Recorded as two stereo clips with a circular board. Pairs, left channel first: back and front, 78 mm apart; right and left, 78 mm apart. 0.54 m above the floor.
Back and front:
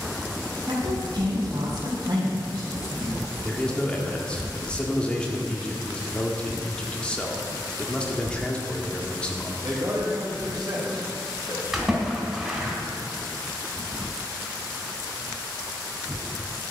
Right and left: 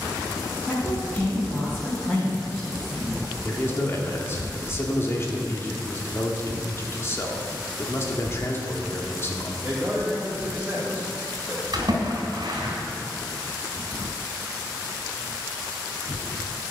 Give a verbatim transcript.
There is no evidence that the civilization of Egypt was developed in Egypt itself. It must have been transported here from Somalia.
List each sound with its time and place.
0.7 s a woman speaking: 15° right, 3.5 m
3.5 s a man speaking: 115° right, 1.5 m
9.6 s a man speaking: 15° left, 3 m
11.7 s a splash: 85° left, 2.5 m